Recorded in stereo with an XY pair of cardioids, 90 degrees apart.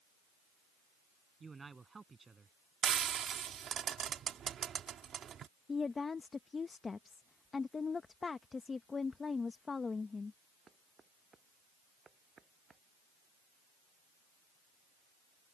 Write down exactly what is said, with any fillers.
You and I will help each other. He advanced a few steps, and then looked back to see if Gwynplaine was following him.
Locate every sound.
1.4 s a man speaking: 30° right
2.8 s frying: 65° right
5.7 s a woman speaking: 35° left
10.7 s knocking: 45° right